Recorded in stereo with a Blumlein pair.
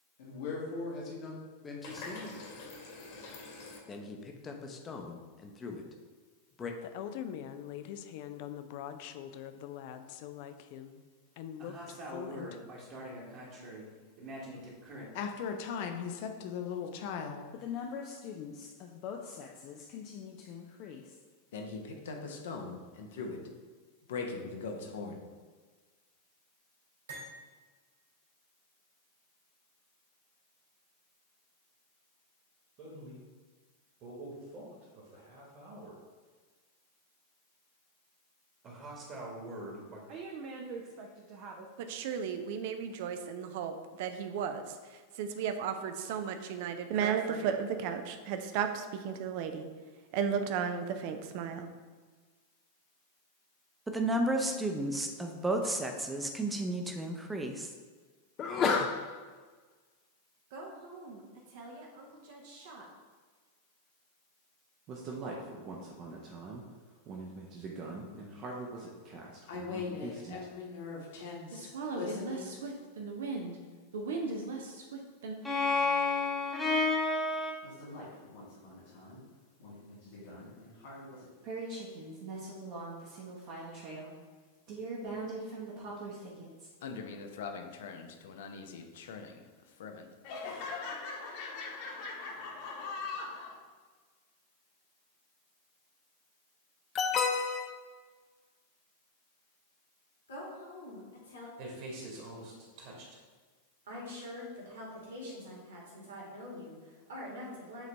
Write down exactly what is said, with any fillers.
And wherefore has he not been to see it? Then he picked up a stone and threw it. Break. The elder man laid his hand on the broad shoulder of the lad so like him, and looked full into it. By starting a contrary, imaginative current. After a time he said to the little child, but the number of students of both sexes continued to increase. Then he picked up a stone and threw it, breaking the goat's horn. Suddenly, Bobo thought of the half hour. A hostile word, but a young man who expected to have it. But surely we may rejoice in the hope that he was, since we have offered so much united. The man at the foot of the couch had stopped speaking to the lady, and looked on with a faint smile. But the number of students of both sexes continued to increase. Go home, I tell you, Uncle Judd's shot. Was delightful once upon a time. One invented a gun, and hardly was it cast. I waited, every nerve tense. The swallow is less swift than the wind. The wind is less swift than... Was delightful once upon a time. One invented a gun, and hardly was it... Prairie chickens nestled along the single-file trail. Deer bounded from the poplar thickets. Under me the throbbing turned to an uneasy churning of ferment. Their faces almost touched. I'm sure the palpitations I've had since I've known you are enough to blind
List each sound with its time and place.
0.2 s a man speaking: 60° left, 1.6 m; by 2.4 s 15° right, 1.3 m
1.8 s a running tap: 50° left, 1.9 m
3.9 s a man speaking: 20° left, 0.9 m
6.8 s a woman speaking: 50° left, 0.5 m
11.6 s a man speaking: 40° right, 1.4 m
15.2 s a woman speaking: 50° left, 0.8 m
17.5 s a woman speaking: 40° left, 0.5 m
21.5 s a man speaking: 60° left, 1.0 m
27.1 s cutlery clinking: 65° right, 2.5 m
32.8 s a man speaking: 40° right, 1.6 m
38.6 s a man speaking: 30° right, 1.5 m
40.1 s a woman speaking: 40° right, 0.6 m
41.8 s a woman speaking: 50° right, 0.5 m
46.9 s a woman speaking: 45° right, 0.5 m
53.9 s a woman speaking: 15° right, 0.8 m
58.4 s a sneeze: 30° left, 0.5 m
60.5 s a woman speaking: 50° right, 1.0 m
64.9 s a man speaking: 35° right, 0.8 m
69.5 s a woman speaking: 60° left, 1.9 m
71.5 s a woman speaking: 60° right, 0.7 m
75.5 s a violin: 5° left, 1.4 m
77.6 s a man speaking: 55° left, 2.5 m
81.4 s a woman speaking: 45° right, 1.2 m
86.8 s a man speaking: 60° left, 0.8 m
90.2 s laughter: 50° left, 1.7 m
97.0 s an alarm: 25° left, 0.8 m
100.3 s a woman speaking: 70° left, 2.5 m
101.6 s a man speaking: 50° right, 1.8 m
103.9 s a woman speaking: 60° right, 2 m